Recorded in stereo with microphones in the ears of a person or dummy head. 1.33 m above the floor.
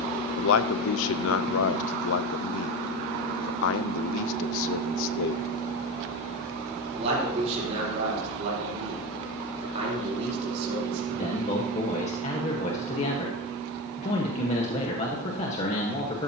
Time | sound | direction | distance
0.4 | a man speaking | 80° left | 0.7 m
6.9 | a man speaking | 35° right (ahead or behind) | 4.5 m
11.1 | a man speaking | 35° left (ahead or behind) | 1.5 m